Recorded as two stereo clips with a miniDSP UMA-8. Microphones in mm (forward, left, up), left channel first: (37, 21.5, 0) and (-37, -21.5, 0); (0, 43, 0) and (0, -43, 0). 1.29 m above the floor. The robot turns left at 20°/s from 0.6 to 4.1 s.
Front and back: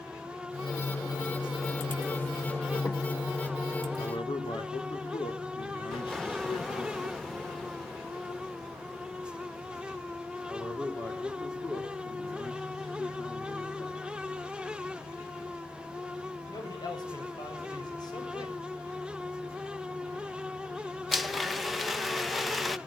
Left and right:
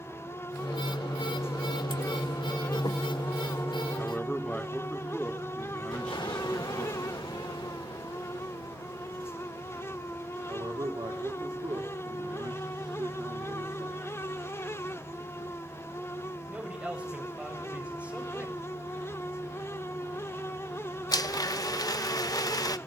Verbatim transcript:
However, by Hooker's book, However, by Hooker's book, nobody else is going to find these. It's something.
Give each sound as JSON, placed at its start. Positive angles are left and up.
{"t": 4.0, "sound": "a man speaking", "azimuth_deg": 15, "distance_m": 3.0}
{"t": 5.9, "sound": "an explosion", "azimuth_deg": 115, "distance_m": 1.7}
{"t": 10.5, "sound": "a man speaking", "azimuth_deg": -55, "distance_m": 3.0}
{"t": 16.5, "sound": "a man speaking", "azimuth_deg": -10, "distance_m": 6.0}
{"t": 21.1, "sound": "a blender", "azimuth_deg": 120, "distance_m": 0.6}